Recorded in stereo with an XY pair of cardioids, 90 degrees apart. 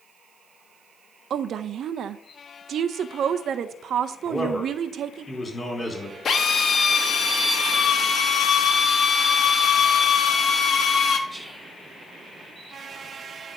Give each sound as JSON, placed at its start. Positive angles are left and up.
{"t": 1.3, "sound": "a woman speaking", "azimuth_deg": -70, "distance_m": 0.5}
{"t": 4.2, "sound": "a man speaking", "azimuth_deg": 25, "distance_m": 3.5}
{"t": 6.2, "sound": "a drill", "azimuth_deg": 55, "distance_m": 1.4}
{"t": 11.3, "sound": "whispering", "azimuth_deg": -5, "distance_m": 3.0}